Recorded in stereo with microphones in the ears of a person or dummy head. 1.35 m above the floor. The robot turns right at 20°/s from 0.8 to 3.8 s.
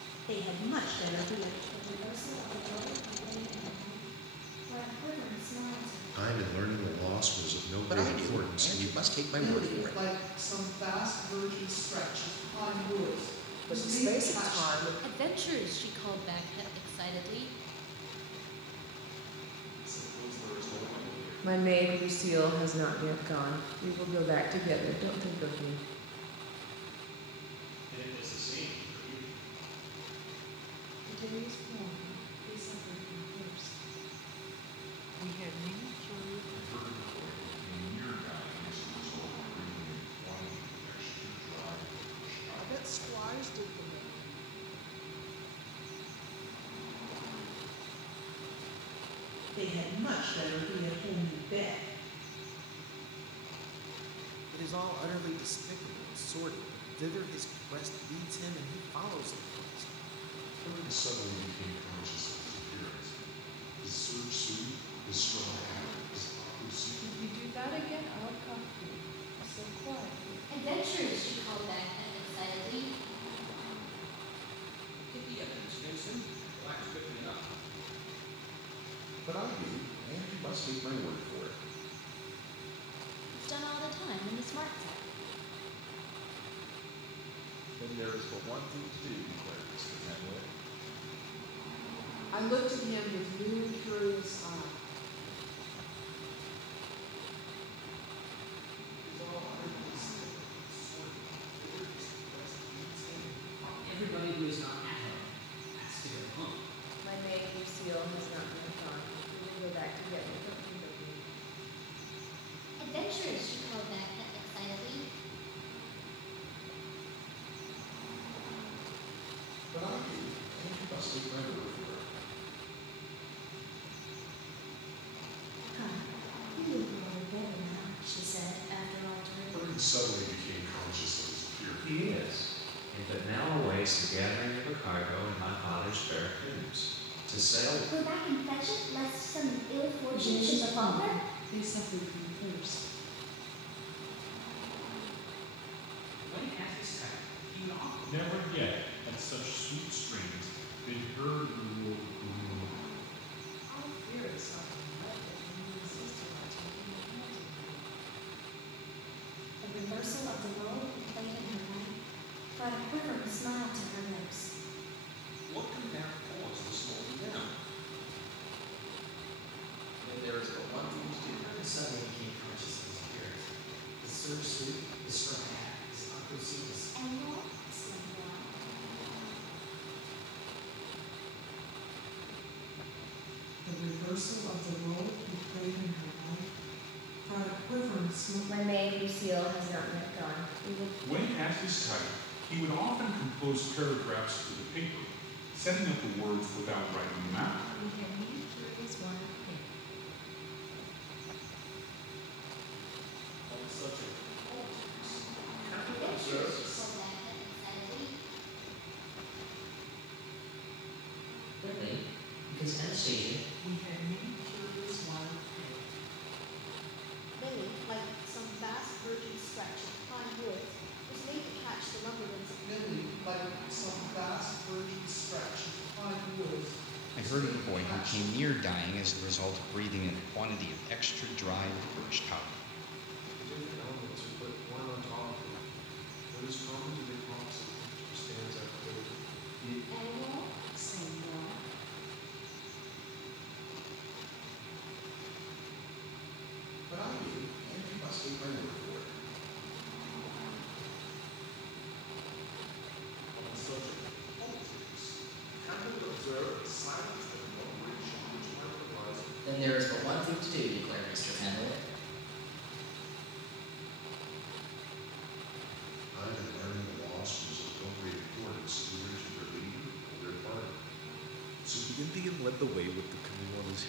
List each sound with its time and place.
0.3 s a woman speaking: 85° left, 0.6 m; by 1.6 s 65° left (ahead or behind), 0.6 m
1.7 s a woman speaking: 70° right, 2.5 m; by 6.0 s 30° right, 2.5 m
6.2 s a man speaking: 60° right (ahead or behind), 0.8 m
7.9 s a man speaking: 50° right (ahead or behind), 0.6 m
9.4 s a woman speaking: 40° right (ahead or behind), 3 m
13.7 s a woman speaking: 20° right (ahead or behind), 0.8 m
15.0 s a woman speaking: 75° right (ahead or behind), 0.6 m
19.8 s a man speaking: 45° right (ahead or behind), 3 m
21.4 s a woman speaking: 55° right (ahead or behind), 0.9 m
27.9 s a man speaking: 30° right (ahead or behind), 3 m
31.1 s a woman speaking: 45° right (ahead or behind), 1.2 m
35.2 s a woman speaking: 5° right (ahead or behind), 0.5 m
36.5 s a man speaking: 50° right (ahead or behind), 1.9 m
42.6 s a woman speaking: 80° right, 0.6 m
49.5 s a woman speaking: 55° right (ahead or behind), 1.4 m
54.5 s a man speaking: 65° right (ahead or behind), 0.6 m
60.6 s a man speaking: 30° left (ahead or behind), 1.5 m
67.0 s a woman speaking: 10° right (ahead or behind), 1.0 m
70.5 s a woman speaking: 20° right (ahead or behind), 3 m
75.1 s a man speaking: 30° right (ahead or behind), 2.5 m
79.3 s a man speaking: 15° right (ahead or behind), 0.8 m
83.3 s a woman speaking: 25° left (ahead or behind), 0.5 m
87.8 s a man speaking: 15° right (ahead or behind), 0.6 m
92.3 s a woman speaking: 25° left (ahead or behind), 0.8 m
99.0 s a man speaking: 40° right (ahead or behind), 2.5 m
103.8 s a man speaking: 55° right (ahead or behind), 1.1 m
107.0 s a woman speaking: 65° left (ahead or behind), 0.8 m
112.8 s a woman speaking: 5° left (ahead or behind), 1.3 m
119.7 s a man speaking: 35° right (ahead or behind), 2 m
125.7 s a woman speaking: 50° right (ahead or behind), 1.8 m
129.5 s a man speaking: 50° right (ahead or behind), 2.5 m
131.8 s a man speaking: 65° right (ahead or behind), 1.9 m
137.9 s a woman speaking: 15° right (ahead or behind), 1.2 m
140.1 s a woman speaking: 65° left (ahead or behind), 1.0 m
146.2 s a man speaking: 15° right (ahead or behind), 3.5 m
148.1 s a man speaking: 65° left (ahead or behind), 1.1 m
153.7 s a woman speaking: 85° left, 1.6 m
159.6 s a woman speaking: 25° right (ahead or behind), 1.5 m
165.5 s a man speaking: 10° right (ahead or behind), 1.9 m
170.0 s a man speaking: 65° right (ahead or behind), 2.5 m
171.4 s a man speaking: 45° right (ahead or behind), 3 m
176.9 s a woman speaking: 25° right (ahead or behind), 1.6 m
183.7 s a woman speaking: 70° right (ahead or behind), 1.6 m
188.5 s a woman speaking: 20° right (ahead or behind), 1.2 m
191.0 s a man speaking: 15° right (ahead or behind), 2 m
197.8 s a woman speaking: 55° left (ahead or behind), 0.7 m
203.5 s a man speaking: 25° right (ahead or behind), 2.5 m
205.8 s a woman speaking: 50° right (ahead or behind), 3 m
211.6 s a man speaking: 40° right (ahead or behind), 2.5 m
213.6 s a woman speaking: 45° right (ahead or behind), 3 m
217.4 s a woman speaking: 25° left (ahead or behind), 1.0 m
222.6 s a woman speaking: 40° right (ahead or behind), 3 m
227.2 s a man speaking: 45° left (ahead or behind), 0.5 m
233.4 s a man speaking: 5° right (ahead or behind), 2 m
239.9 s a woman speaking: 20° left (ahead or behind), 0.9 m
246.9 s a man speaking: 25° right (ahead or behind), 1.9 m
253.3 s a man speaking: 70° left (ahead or behind), 1.5 m
259.4 s a man speaking: 70° right (ahead or behind), 2.5 m
266.1 s a man speaking: 85° right, 2.5 m
271.9 s a man speaking: 50° right (ahead or behind), 0.5 m